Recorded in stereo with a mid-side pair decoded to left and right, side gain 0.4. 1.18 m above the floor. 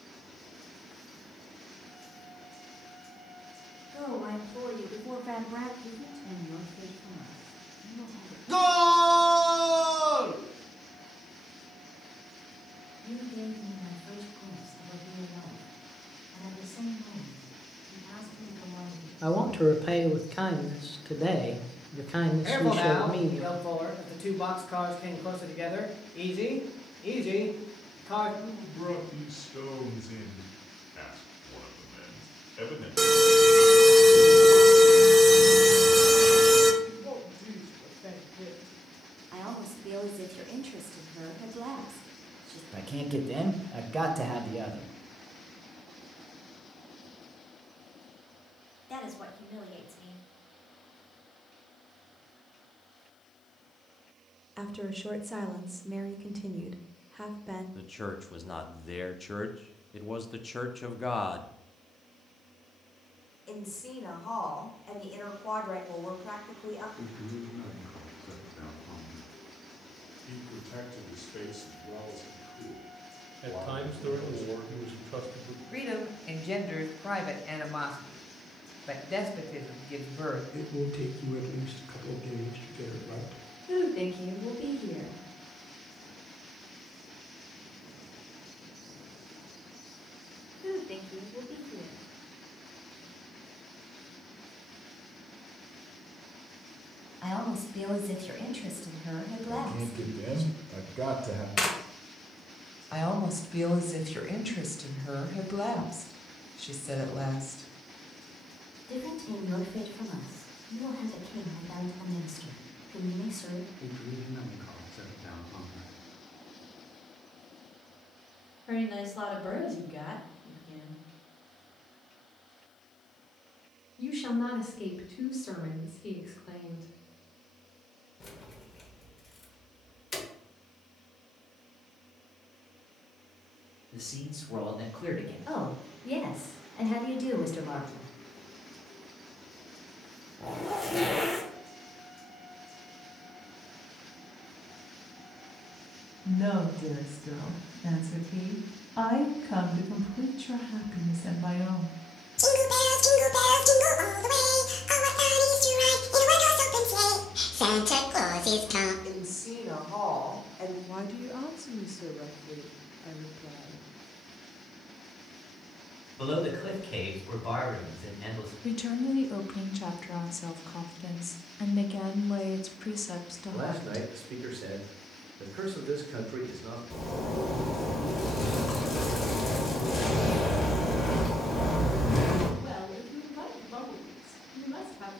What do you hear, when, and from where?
3.9 s a woman speaking: 45° left, 1.6 m; by 5.7 s 60° right, 0.5 m
5.8 s a woman speaking: 35° left, 1.5 m
8.5 s a shout: 20° right, 0.8 m
13.0 s a woman speaking: 55° left, 1.6 m
19.2 s a man speaking: 5° left, 0.7 m
22.4 s a man speaking: 45° left, 1.3 m
28.4 s a man speaking: 50° left, 1.6 m
33.0 s an alarm: 30° right, 0.6 m
36.8 s a woman speaking: 35° left, 1.2 m
39.3 s a woman speaking: 60° right, 0.6 m
42.7 s a man speaking: 35° right, 0.7 m
48.9 s a woman speaking: 55° left, 1.2 m
54.6 s a woman speaking: 10° right, 0.6 m
57.8 s a man speaking: 30° left, 0.5 m
63.5 s a woman speaking: 50° left, 1.4 m
67.0 s a man speaking: 35° left, 1.6 m
70.3 s a man speaking: 60° left, 1.3 m
73.4 s a man speaking: 70° right, 0.8 m
75.7 s a man speaking: 15° left, 0.9 m
80.5 s a man speaking: 40° left, 1.6 m
83.7 s a woman speaking: 55° left, 1.4 m
90.6 s a woman speaking: 30° left, 0.9 m
97.2 s a woman speaking: 20° left, 1.0 m
99.5 s a man speaking: 45° right, 0.7 m
101.6 s tearing paper: 40° left, 1.4 m
102.9 s a woman speaking: 20° left, 0.9 m
108.9 s a woman speaking: 50° left, 1.4 m
113.8 s a man speaking: 50° left, 1.0 m
118.7 s a woman speaking: 55° left, 1.4 m
124.0 s a woman speaking: 55° left, 1.5 m
128.2 s keys jangling: 45° left, 1.1 m
133.9 s a man speaking: 60° left, 1.2 m
135.5 s a woman speaking: 45° left, 1.3 m
140.4 s a zipper: 20° left, 0.8 m
146.2 s a woman speaking: 20° left, 1.0 m
152.4 s singing: 55° left, 0.5 m
159.0 s a woman speaking: 65° left, 1.6 m
160.9 s a woman speaking: 30° left, 0.6 m
166.2 s a man speaking: 45° left, 1.8 m
168.6 s a woman speaking: 45° left, 0.6 m
173.5 s a man speaking: 70° right, 0.8 m
176.9 s a zipper: 50° left, 1.5 m
182.6 s a woman speaking: 55° left, 1.6 m